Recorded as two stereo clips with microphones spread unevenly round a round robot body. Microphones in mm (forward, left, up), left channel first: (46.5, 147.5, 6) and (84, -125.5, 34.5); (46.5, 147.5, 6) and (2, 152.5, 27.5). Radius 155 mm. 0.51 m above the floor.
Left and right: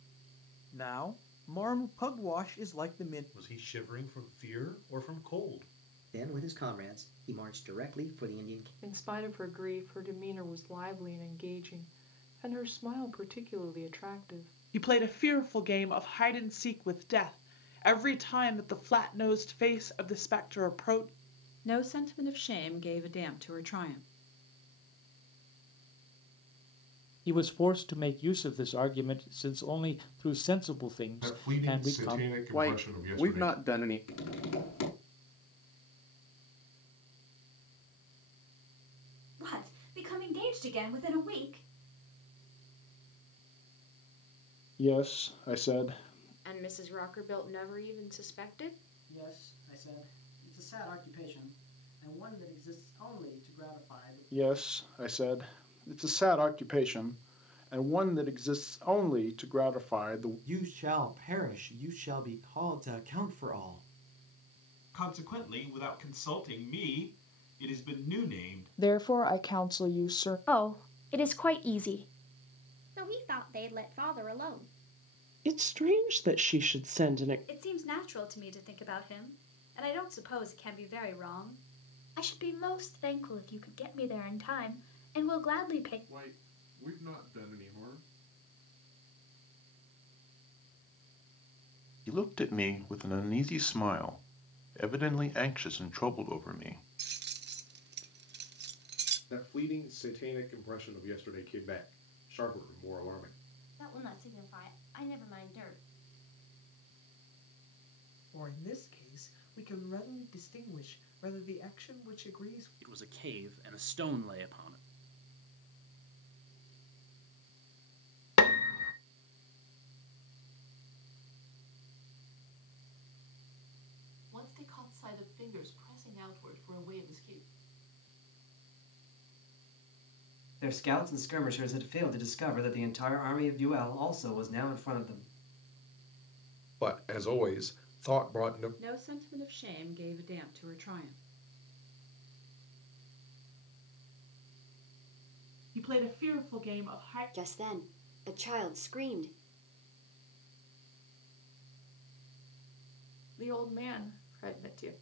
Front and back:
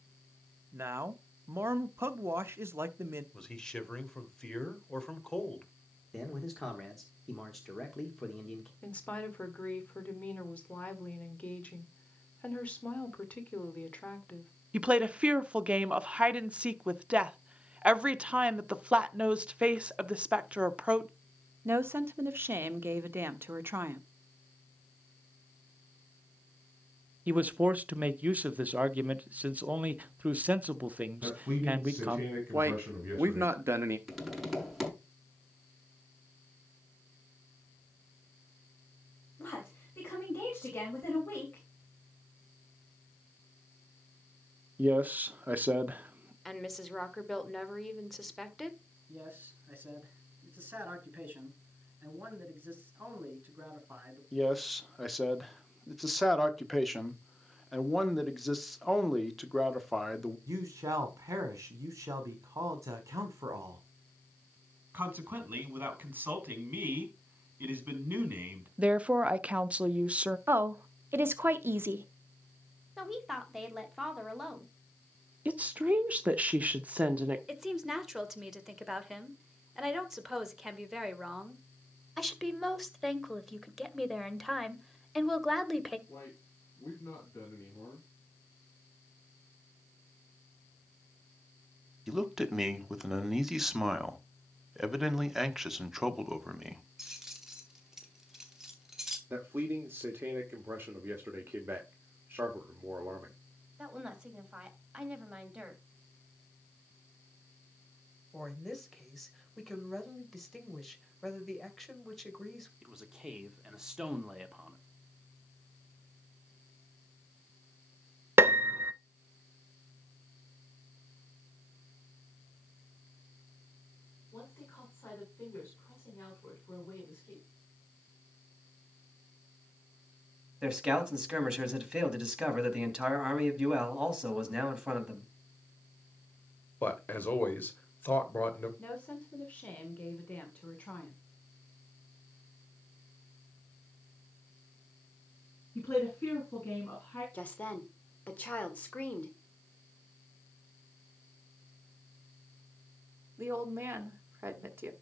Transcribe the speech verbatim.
Now, Marm Pugwash is like the mint. Was he shivering from fear or from cold? Then, with his comrades, he marched directly for the Indian camp. In spite of her grief, her demeanor was lively and engaging, and her smile particularly attractive. He played a fearful game of hide-and-seek with death every time that the flat-nosed face of the spectre approached. No sentiment of shame gave a damp to her triumph. He was forced to make use of this argument, since only through sensible things can we come... Why, we've not done any... What? Become engaged again within a week? Yes, I said. And Missus Rockerbilt never even suspected? Yes, I said. It's a sad occupation, and one that exists only to gratify the... Yes, I said. It's a sad occupation, and one that exists only to gratify the... You shall perish, you shall be called to account for all. Consequently, without consulting me, it has been new named. Therefore I counsel you, sir... Oh, it is quite easy. So he thought they'd let father alone. It's strange that she should send an... It seems natural to me to think about him, and I don't suppose it can be very wrong. I should be most thankful if you could get me there in time, and will gladly pay... Why, we've not done any harm. He looked at me with an uneasy smile, evidently anxious and troubled over me. That fleeting, satanic impression of yesterday came back, sharper and more alarming. That will not signify. I never mind dirt. Or in this case, we can readily distinguish whether the action which agrees... It was a cave, and a stone lay upon it. Once they caught sight of fingers pressing outward for a way of escape. Their scouts and skirmishers had failed to discover that the entire army of Duel also was now in front of them. But, as always, thought brought no... No sentiment of shame gave a damp to her triumph. He played a fearful game of hide... Just then, a child screamed. The old man, cried Mathieu.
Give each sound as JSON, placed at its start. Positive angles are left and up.
{"t": 0.7, "sound": "a man speaking", "azimuth_deg": 150, "distance_m": 0.7}
{"t": 3.3, "sound": "a man speaking", "azimuth_deg": 60, "distance_m": 1.9}
{"t": 6.1, "sound": "a man speaking", "azimuth_deg": -45, "distance_m": 1.2}
{"t": 8.8, "sound": "a woman speaking", "azimuth_deg": 5, "distance_m": 1.8}
{"t": 14.7, "sound": "a woman speaking", "azimuth_deg": 85, "distance_m": 0.9}
{"t": 21.6, "sound": "a woman speaking", "azimuth_deg": 120, "distance_m": 1.0}
{"t": 27.3, "sound": "a man speaking", "azimuth_deg": 90, "distance_m": 0.7}
{"t": 31.2, "sound": "a man speaking", "azimuth_deg": -95, "distance_m": 1.9}
{"t": 32.5, "sound": "a man speaking", "azimuth_deg": 155, "distance_m": 0.9}
{"t": 34.1, "sound": "tapping", "azimuth_deg": 85, "distance_m": 5.5}
{"t": 39.4, "sound": "a woman speaking", "azimuth_deg": -50, "distance_m": 3.0}
{"t": 44.8, "sound": "a man speaking", "azimuth_deg": 100, "distance_m": 0.8}
{"t": 46.5, "sound": "a woman speaking", "azimuth_deg": 65, "distance_m": 2.0}
{"t": 49.1, "sound": "a man speaking", "azimuth_deg": 120, "distance_m": 4.5}
{"t": 54.3, "sound": "a man speaking", "azimuth_deg": 15, "distance_m": 1.2}
{"t": 60.5, "sound": "a man speaking", "azimuth_deg": -145, "distance_m": 1.1}
{"t": 64.9, "sound": "a man speaking", "azimuth_deg": 125, "distance_m": 3.5}
{"t": 68.8, "sound": "a woman speaking", "azimuth_deg": 75, "distance_m": 0.6}
{"t": 70.5, "sound": "a woman speaking", "azimuth_deg": 150, "distance_m": 0.7}
{"t": 73.0, "sound": "a woman speaking", "azimuth_deg": -45, "distance_m": 1.4}
{"t": 75.5, "sound": "a woman speaking", "azimuth_deg": -100, "distance_m": 0.6}
{"t": 77.5, "sound": "a woman speaking", "azimuth_deg": 75, "distance_m": 2.0}
{"t": 82.2, "sound": "a woman speaking", "azimuth_deg": 75, "distance_m": 1.8}
{"t": 86.1, "sound": "a man speaking", "azimuth_deg": -45, "distance_m": 4.5}
{"t": 92.1, "sound": "a man speaking", "azimuth_deg": 30, "distance_m": 1.1}
{"t": 97.0, "sound": "keys jangling", "azimuth_deg": -60, "distance_m": 0.7}
{"t": 99.3, "sound": "a man speaking", "azimuth_deg": 115, "distance_m": 1.6}
{"t": 103.8, "sound": "a woman speaking", "azimuth_deg": 95, "distance_m": 3.5}
{"t": 108.3, "sound": "a woman speaking", "azimuth_deg": 70, "distance_m": 3.0}
{"t": 112.8, "sound": "a man speaking", "azimuth_deg": -70, "distance_m": 0.7}
{"t": 118.4, "sound": "a piano", "azimuth_deg": 135, "distance_m": 0.6}
{"t": 124.3, "sound": "a woman speaking", "azimuth_deg": -65, "distance_m": 4.5}
{"t": 130.6, "sound": "a man speaking", "azimuth_deg": 95, "distance_m": 3.0}
{"t": 136.8, "sound": "a man speaking", "azimuth_deg": 10, "distance_m": 2.0}
{"t": 138.8, "sound": "a woman speaking", "azimuth_deg": -35, "distance_m": 1.5}
{"t": 145.8, "sound": "a woman speaking", "azimuth_deg": -75, "distance_m": 5.0}
{"t": 147.3, "sound": "a woman speaking", "azimuth_deg": -15, "distance_m": 1.8}
{"t": 153.4, "sound": "a woman speaking", "azimuth_deg": 120, "distance_m": 1.7}